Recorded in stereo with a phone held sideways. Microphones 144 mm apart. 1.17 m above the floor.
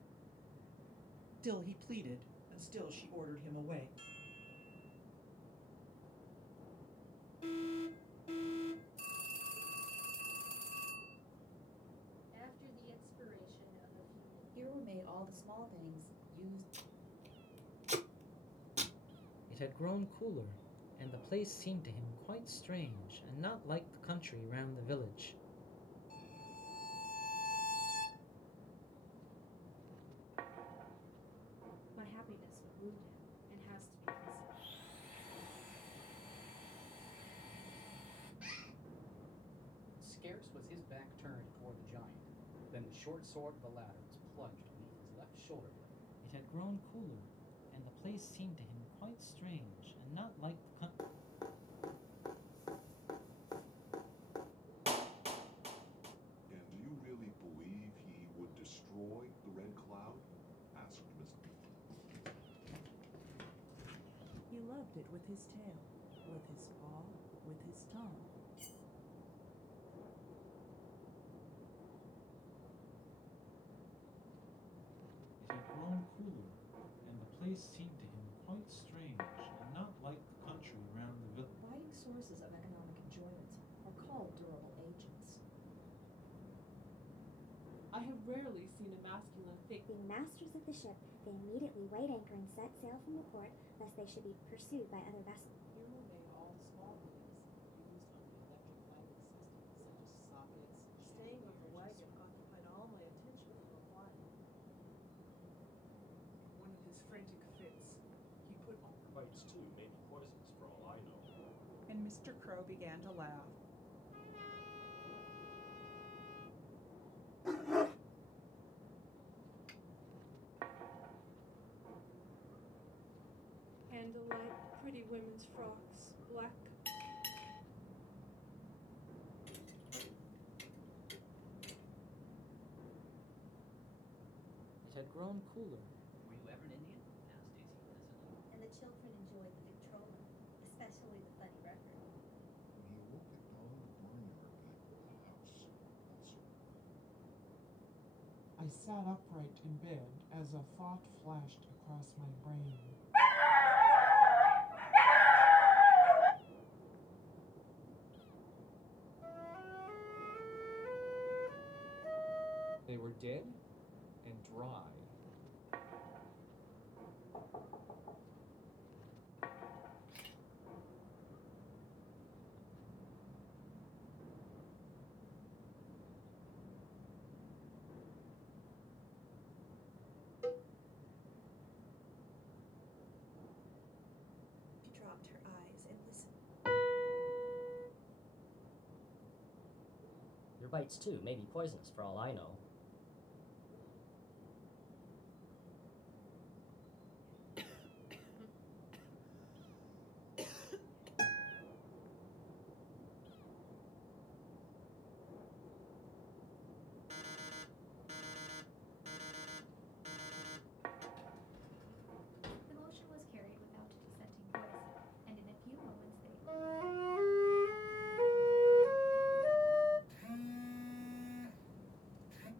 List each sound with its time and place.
1.4 s a man speaking: 75° right (ahead or behind), 0.5 m; by 3.9 s 60° right (ahead or behind), 2.0 m
4.0 s a chime: 35° right (ahead or behind), 1.6 m
7.4 s an alarm: 40° left (ahead or behind), 1.7 m
9.0 s a phone ringing: 50° right (ahead or behind), 2 m
12.3 s a woman speaking: 30° right (ahead or behind), 2.5 m
14.6 s a woman speaking: 70° right (ahead or behind), 1.3 m
16.7 s tape being pulled: 50° right (ahead or behind), 0.9 m
19.5 s a man speaking: 75° left (ahead or behind), 0.5 m
26.1 s a violin: 65° left (ahead or behind), 0.9 m
32.0 s a woman speaking: 45° right (ahead or behind), 1.4 m
34.5 s a blender: 10° right (ahead or behind), 3 m
38.4 s a bird: 10° right (ahead or behind), 1.8 m
40.0 s a man speaking: 30° right (ahead or behind), 2.5 m
46.2 s a man speaking: 50° left (ahead or behind), 0.7 m
51.0 s dripping: 25° left (ahead or behind), 1.1 m
54.9 s a clap: 45° right (ahead or behind), 1.1 m
56.5 s a man speaking: 5° right (ahead or behind), 1.8 m
61.4 s footsteps: 10° right (ahead or behind), 1.9 m; by 64.4 s 25° left (ahead or behind), 1.3 m
64.5 s a woman speaking: 15° right (ahead or behind), 0.5 m
68.6 s cutlery clinking: 55° left (ahead or behind), 0.8 m
75.4 s a man speaking: 50° left (ahead or behind), 2 m
81.5 s a woman speaking: 85° right, 0.9 m
87.9 s a woman speaking: 35° right (ahead or behind), 1.0 m
89.9 s a woman speaking: 55° left (ahead or behind), 0.5 m
95.7 s a woman speaking: 25° right (ahead or behind), 2.5 m
101.0 s a woman speaking: 20° left (ahead or behind), 1.7 m
106.4 s a woman speaking: 10° left (ahead or behind), 2.5 m
109.0 s a man speaking: 35° left (ahead or behind), 1.3 m
111.9 s a woman speaking: 20° right (ahead or behind), 0.9 m
114.1 s a trumpet: 45° right (ahead or behind), 1.0 m
117.5 s a dog barking: centre (ahead or behind), 0.9 m
119.7 s a finger snap: 5° left (ahead or behind), 2.5 m
123.9 s a woman speaking: 55° right (ahead or behind), 0.8 m
126.8 s a bell: 10° left (ahead or behind), 0.7 m
129.5 s a thud: 40° left (ahead or behind), 1.7 m
134.8 s a man speaking: 30° right (ahead or behind), 0.5 m
136.2 s a man speaking: 10° right (ahead or behind), 2.0 m
138.5 s a woman speaking: 45° left (ahead or behind), 2.0 m
142.8 s a man speaking: 60° left (ahead or behind), 1.5 m
148.6 s a woman speaking: 25° right (ahead or behind), 1.1 m
153.1 s a dog barking: 10° left (ahead or behind), 0.6 m
159.2 s a flute: centre (ahead or behind), 0.7 m
162.9 s a man speaking: 40° right (ahead or behind), 0.9 m
167.3 s knocking: 40° left (ahead or behind), 0.9 m
170.1 s a camera shutter: 10° right (ahead or behind), 1.5 m
180.4 s a cowbell: 15° right (ahead or behind), 0.8 m
184.8 s a woman speaking: 80° right, 1.1 m
186.7 s a piano: 10° right (ahead or behind), 0.9 m
190.6 s a man speaking: 30° left (ahead or behind), 0.5 m
197.6 s a cough: 5° right (ahead or behind), 0.6 m
201.2 s a guitar: 30° left (ahead or behind), 1.9 m
207.1 s an alarm clock: 45° right (ahead or behind), 0.8 m
211.2 s a drawer: 25° right (ahead or behind), 2.5 m
212.7 s a woman speaking: 10° right (ahead or behind), 2 m
216.5 s a flute: 25° right (ahead or behind), 1.0 m
220.1 s a phone buzzing: 5° right (ahead or behind), 3 m